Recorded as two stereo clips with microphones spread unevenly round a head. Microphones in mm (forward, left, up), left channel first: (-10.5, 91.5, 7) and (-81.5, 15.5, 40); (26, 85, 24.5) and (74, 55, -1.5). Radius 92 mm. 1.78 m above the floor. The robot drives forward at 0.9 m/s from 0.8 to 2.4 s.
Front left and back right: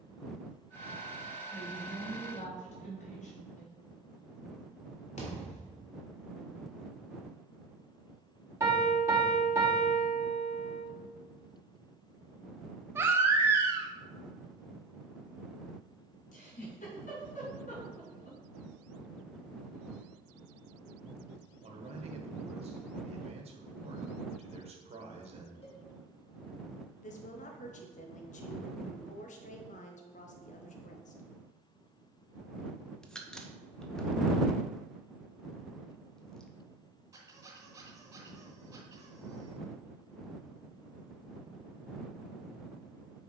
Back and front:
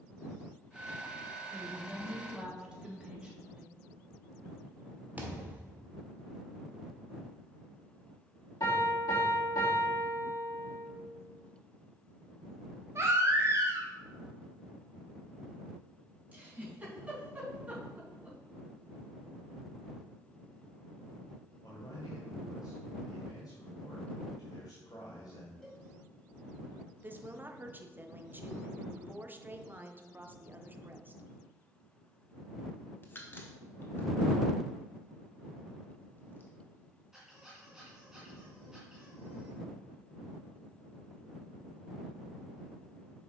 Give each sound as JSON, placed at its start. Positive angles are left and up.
{"t": 1.5, "sound": "a woman speaking", "azimuth_deg": 40, "distance_m": 3.5}
{"t": 5.2, "sound": "a thud", "azimuth_deg": 45, "distance_m": 1.9}
{"t": 8.6, "sound": "a piano", "azimuth_deg": 170, "distance_m": 3.0}
{"t": 12.9, "sound": "a baby crying", "azimuth_deg": -105, "distance_m": 0.7}
{"t": 16.3, "sound": "a giggle", "azimuth_deg": 40, "distance_m": 4.0}
{"t": 21.6, "sound": "a man speaking", "azimuth_deg": -155, "distance_m": 1.7}
{"t": 25.6, "sound": "a cowbell", "azimuth_deg": 75, "distance_m": 3.0}
{"t": 27.0, "sound": "a woman speaking", "azimuth_deg": 40, "distance_m": 0.9}
{"t": 33.0, "sound": "a crack", "azimuth_deg": 145, "distance_m": 1.0}
{"t": 37.1, "sound": "a squeak", "azimuth_deg": -145, "distance_m": 2.0}